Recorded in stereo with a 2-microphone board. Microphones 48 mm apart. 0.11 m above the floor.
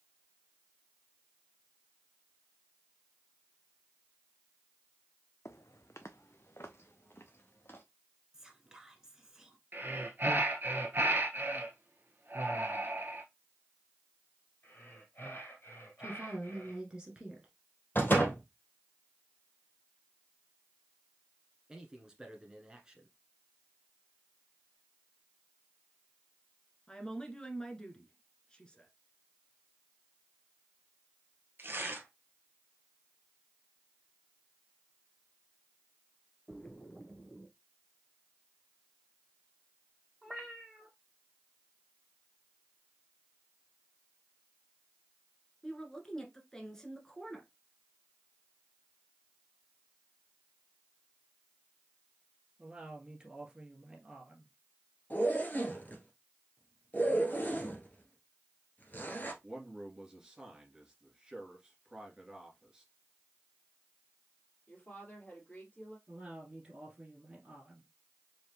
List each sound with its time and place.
5.5 s footsteps: 75° left (ahead or behind), 0.5 m; by 7.8 s 50° left (ahead or behind), 1.7 m
8.3 s whispering: 10° right (ahead or behind), 1.1 m
9.7 s breathing: 45° right (ahead or behind), 1.2 m
14.6 s breathing: 50° left (ahead or behind), 2 m
16.0 s a woman speaking: 20° right (ahead or behind), 1.3 m
17.9 s a door slam: 45° left (ahead or behind), 2.5 m
21.7 s a man speaking: 15° right (ahead or behind), 1.4 m
26.9 s a woman speaking: 20° left (ahead or behind), 1.1 m
31.6 s tearing paper: 50° right (ahead or behind), 1.1 m
36.5 s a splash: 30° left (ahead or behind), 1.0 m
40.2 s a cat meowing: 5° left (ahead or behind), 1.4 m
45.6 s a woman speaking: 15° left (ahead or behind), 1.4 m
52.6 s a woman speaking: 20° right (ahead or behind), 1.8 m
55.1 s a zipper: 40° left (ahead or behind), 1.7 m
59.4 s a man speaking: 15° right (ahead or behind), 2 m
64.7 s a woman speaking: 30° left (ahead or behind), 3 m
66.1 s a woman speaking: 20° right (ahead or behind), 1.7 m